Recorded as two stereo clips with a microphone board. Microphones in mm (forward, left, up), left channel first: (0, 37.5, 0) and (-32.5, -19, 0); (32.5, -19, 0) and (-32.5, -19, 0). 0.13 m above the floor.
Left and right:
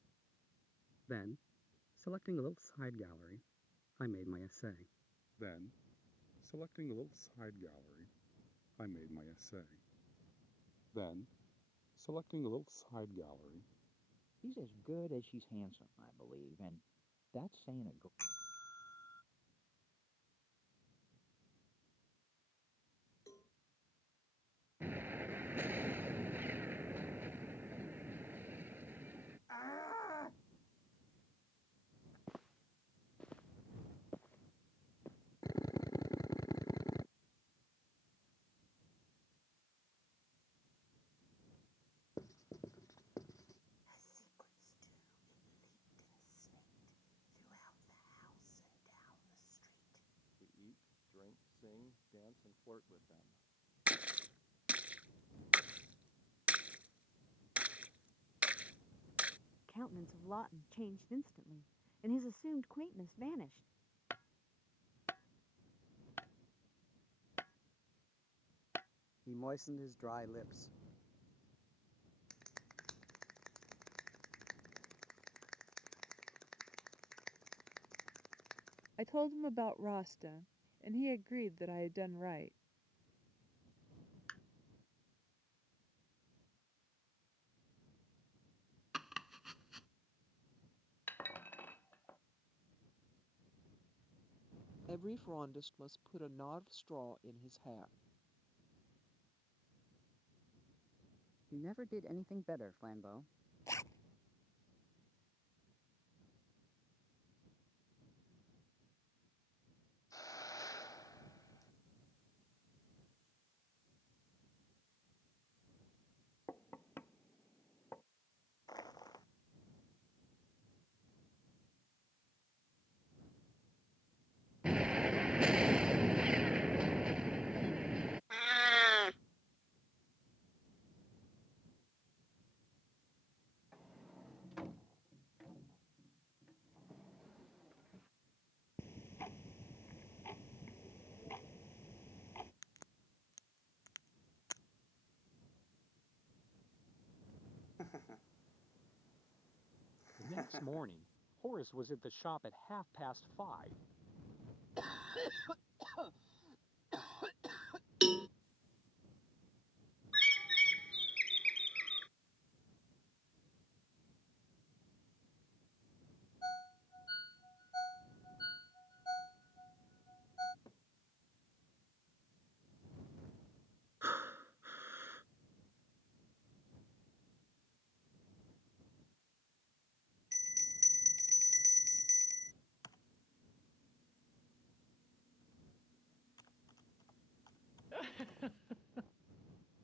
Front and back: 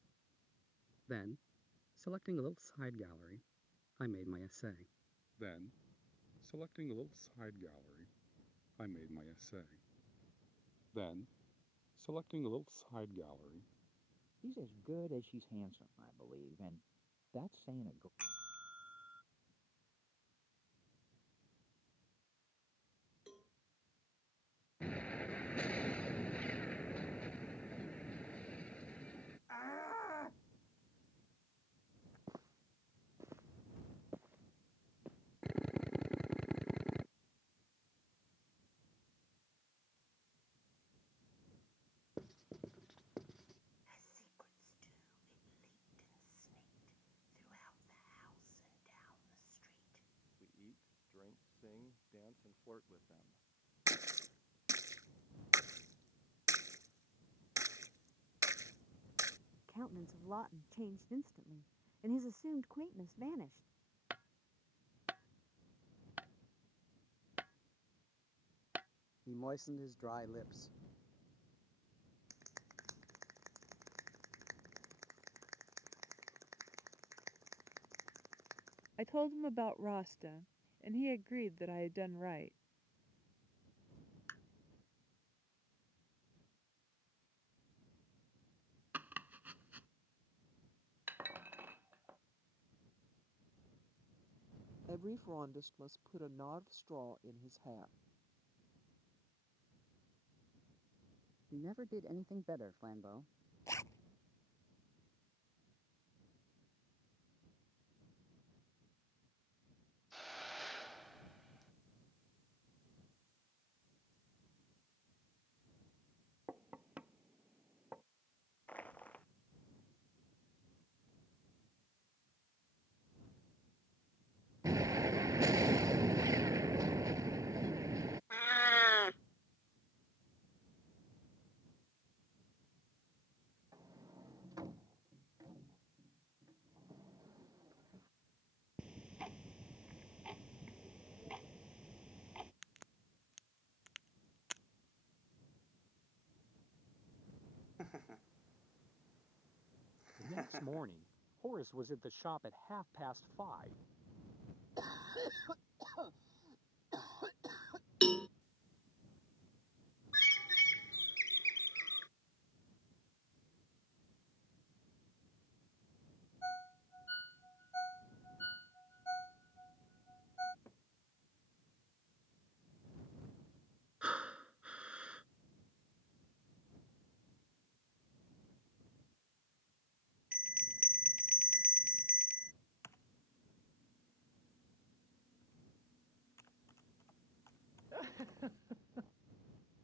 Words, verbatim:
Then, selecting a little side gallery, I made my essay. Then, selecting a little side gallery, I made my essay. Then, selecting a little side gallery. She's as good as she's handsome, I believe, and that's saying a gr- Ah! As secrets do, it leaked and snaked throughout the house and down the street. We eat, drink, sing, dance, and flirt with them. The countenance of Lawton changed instantly, and his assumed quaintness vanished. He moistened his dry lips. I told him about Rasta, and he agreed that I had done right. Every Frondist must put a knot of straw in his hat. You never did anything better, Flambeau. The next morning, Horace was at the shop at half past five.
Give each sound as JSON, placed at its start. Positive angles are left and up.
{"t": 1.1, "sound": "a man speaking", "azimuth_deg": 85}
{"t": 5.4, "sound": "a man speaking", "azimuth_deg": 75}
{"t": 10.9, "sound": "a man speaking", "azimuth_deg": 75}
{"t": 14.4, "sound": "a man speaking", "azimuth_deg": 125}
{"t": 18.2, "sound": "a bell", "azimuth_deg": 110}
{"t": 23.3, "sound": "a cowbell", "azimuth_deg": 100}
{"t": 24.8, "sound": "an explosion", "azimuth_deg": -65}
{"t": 29.5, "sound": "a shout", "azimuth_deg": 40}
{"t": 32.3, "sound": "footsteps", "azimuth_deg": 155}
{"t": 35.4, "sound": "a drill", "azimuth_deg": 80}
{"t": 42.2, "sound": "writing", "azimuth_deg": 95}
{"t": 43.9, "sound": "whispering", "azimuth_deg": 75}
{"t": 50.4, "sound": "a man speaking", "azimuth_deg": 65}
{"t": 53.9, "sound": "a splash", "azimuth_deg": 180}
{"t": 59.7, "sound": "a woman speaking", "azimuth_deg": 135}
{"t": 64.1, "sound": "a clunk", "azimuth_deg": 115}
{"t": 69.3, "sound": "a man speaking", "azimuth_deg": 20}
{"t": 72.3, "sound": "a finger snap", "azimuth_deg": 140}
{"t": 79.0, "sound": "a woman speaking", "azimuth_deg": -135}
{"t": 84.3, "sound": "tapping", "azimuth_deg": 0}
{"t": 88.9, "sound": "chopping", "azimuth_deg": 160}
{"t": 91.1, "sound": "dishes clattering", "azimuth_deg": 120}
{"t": 94.9, "sound": "a woman speaking", "azimuth_deg": 145}
{"t": 101.5, "sound": "a man speaking", "azimuth_deg": 160}
{"t": 103.7, "sound": "a zipper", "azimuth_deg": 30}
{"t": 110.1, "sound": "a hiss", "azimuth_deg": 90}
{"t": 116.5, "sound": "knocking", "azimuth_deg": 115}
{"t": 118.7, "sound": "crushing", "azimuth_deg": 70}
{"t": 124.6, "sound": "an explosion", "azimuth_deg": 165}
{"t": 128.3, "sound": "a cat meowing", "azimuth_deg": -40}
{"t": 133.7, "sound": "a sliding door", "azimuth_deg": 155}
{"t": 138.8, "sound": "ticking", "azimuth_deg": 110}
{"t": 142.6, "sound": "a crack", "azimuth_deg": 90}
{"t": 147.8, "sound": "laughter", "azimuth_deg": 105}
{"t": 150.2, "sound": "a man speaking", "azimuth_deg": 125}
{"t": 154.8, "sound": "a cough", "azimuth_deg": 165}
{"t": 158.0, "sound": "a cowbell", "azimuth_deg": -50}
{"t": 160.1, "sound": "a bird", "azimuth_deg": -5}
{"t": 166.4, "sound": "a ringtone", "azimuth_deg": 55}
{"t": 170.7, "sound": "a cupboard door", "azimuth_deg": 50}
{"t": 174.0, "sound": "breathing", "azimuth_deg": -115}
{"t": 180.3, "sound": "a bell", "azimuth_deg": -110}
{"t": 182.8, "sound": "typing on a keyboard", "azimuth_deg": 45}
{"t": 187.9, "sound": "a giggle", "azimuth_deg": 145}